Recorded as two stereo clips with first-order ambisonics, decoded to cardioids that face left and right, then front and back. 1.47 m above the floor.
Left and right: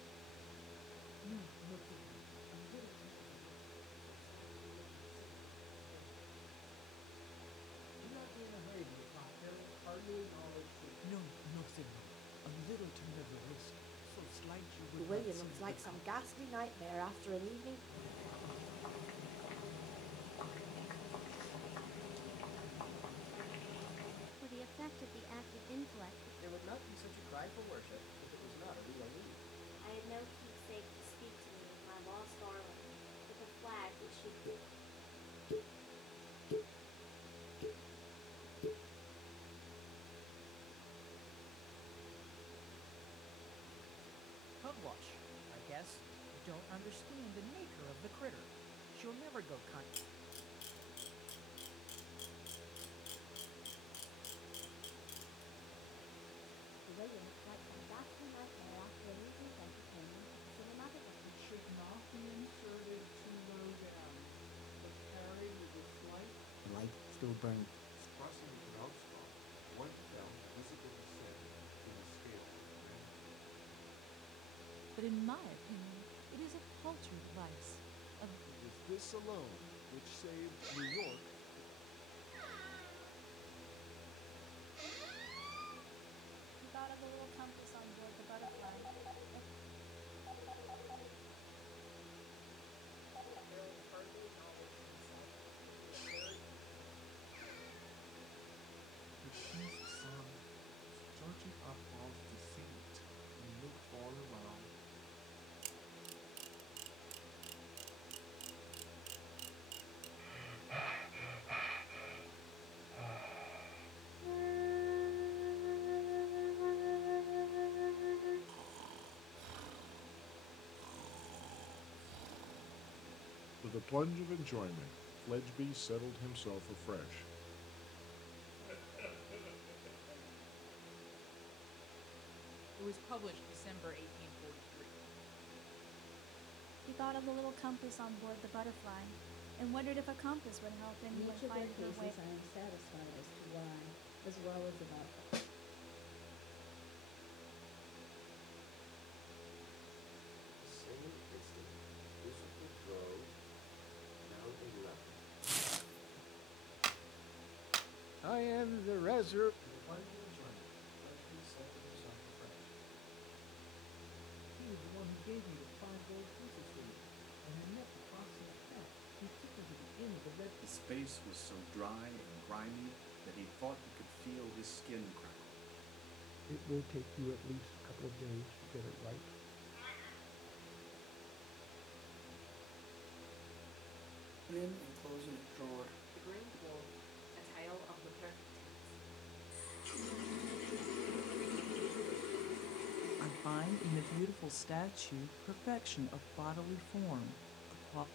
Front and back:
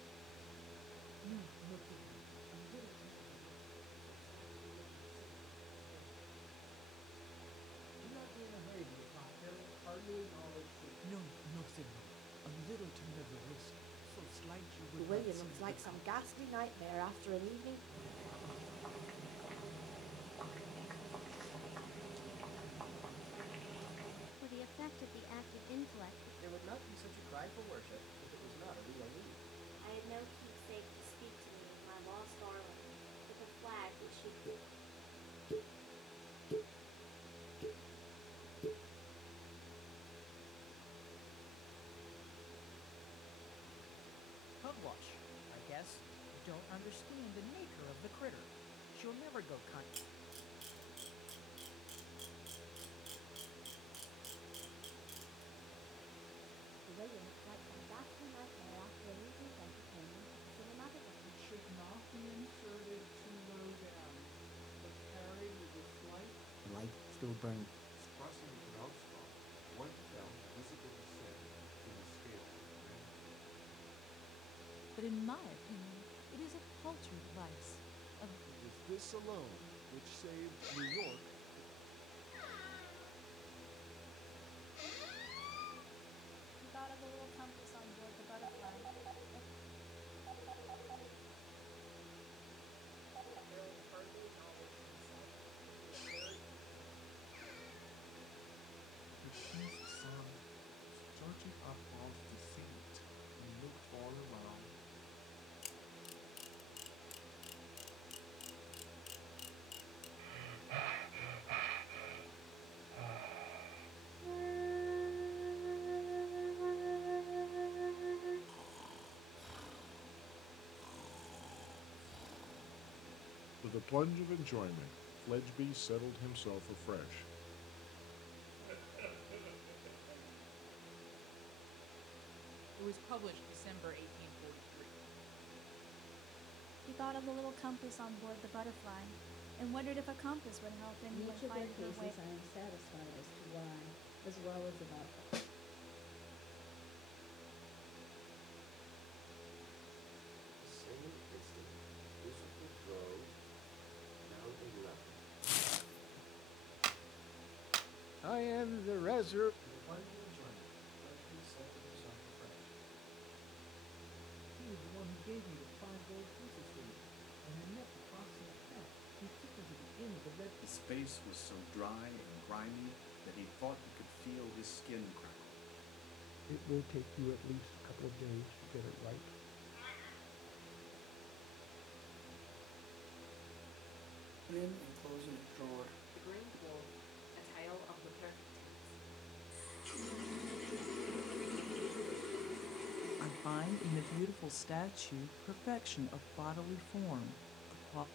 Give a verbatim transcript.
No, no kidding. I'm gonna take a look because I really said you're not being a hurry, dear partner. Hardly acknowledge treatment. No, no, Senor. A little too never risk. So slight you would. The way you look like some ghastly nightmare after an evening. For the effect of the active intellect. There would not be such a cry for worship if it was not a real need. I had no keepsake to speak to me of my lost darling, with a flag which she could. Pugwash, I guess. Don't understand the nature of the critter. She'll never go cunt. The way you look like some ghastly nightmare after an evening's entertainment at the cinematograph. It should not be inserted too low down, but carried with a slight... The light still burned. Crossing the canal spot, one felt visible descent in the scale of man. But in my opinion, it is a cultured vice. Of it was this alone which saved New York. We thought of a little compass on board the Butterfly. Harold hardly acknowledged himself. The king's son, stretching across the seat, and looked all around. With a plunge of enjoyment, Fledgeby settled himself afresh. It was published December eighteen forty-three. He thought of the little compass on board the Butterfly, and wondered if a compass would help anyone find their way. In each of their cases, I am satisfied as to why, as well as about them. The same instant, musical throw, now eleven. I am the reservoir. The one who enjoyed it, Fledgeby settled himself afresh. He was the one who gave me the five gold pieces for you, and I met the fox in the cat. He took me to the inn of the red. His face was so dry and grimy that he thought he could feel his skin crackle. It will take you at least a couple of days to get it right. In and closing a drawer. The Green Dwarf, A Tale of the Perfect Tense. I find in the beautiful statue perfection of bodily form.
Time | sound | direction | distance
1.2 | a woman speaking | 150° left | 1.4 m
8.0 | a man speaking | 100° left | 5.5 m
9.4 | a woman speaking | 70° left | 1.7 m
11.0 | a woman speaking | 105° left | 0.9 m
15.0 | a woman speaking | 165° right | 1.2 m
17.9 | boiling | 100° left | 2.0 m
24.4 | a woman speaking | 5° right | 0.5 m
26.4 | a man speaking | 125° left | 2.5 m
29.8 | a woman speaking | 150° left | 4 m
34.5 | a pop | 80° left | 2.5 m
44.6 | a man speaking | 25° right | 0.8 m
49.9 | a camera shutter | 95° left | 5 m
56.9 | a woman speaking | 115° left | 0.9 m
61.2 | a woman speaking | 90° left | 3 m
66.7 | a man speaking | 90° left | 0.9 m
68.2 | a man speaking | 80° left | 3.5 m
75.0 | a woman speaking | 60° right | 0.6 m
78.5 | a man speaking | 130° left | 0.6 m
80.6 | a squeak | 15° right | 4 m
86.6 | a woman speaking | 85° right | 1.2 m
88.4 | a phone ringing | 110° left | 5 m
93.5 | a woman speaking | 120° left | 5 m
95.9 | a squeak | 60° left | 3.5 m
99.2 | a man speaking | 10° right | 1.9 m
105.6 | a camera shutter | 60° right | 1.0 m
110.2 | breathing | straight behind | 1.9 m
114.2 | a flute | 100° left | 2.5 m
118.5 | snoring | 85° right | 1.3 m
123.6 | a man speaking | 25° left | 0.8 m
128.6 | laughter | 165° left | 3 m
132.8 | a woman speaking | 170° left | 1.3 m
136.9 | a woman speaking | 120° right | 0.7 m
141.1 | a woman speaking | 65° left | 1.2 m
145.3 | a snare drum | 60° left | 1.8 m
150.6 | a man speaking | 115° left | 4.5 m
155.4 | tearing paper | straight ahead | 0.8 m
156.8 | a clap | 150° right | 1.3 m
158.2 | a man speaking | 60° left | 0.6 m
159.6 | a man speaking | 130° left | 4.5 m
164.6 | a man speaking | 105° left | 1.9 m
170.6 | a man speaking | 25° right | 2 m
176.5 | a man speaking | 10° left | 0.5 m
179.7 | a cat meowing | 45° left | 4.5 m
184.5 | a drawer | 160° right | 1.1 m
186.2 | a woman speaking | 15° left | 4.5 m
189.5 | a running tap | 80° left | 2.5 m
193.2 | a woman speaking | 55° left | 0.7 m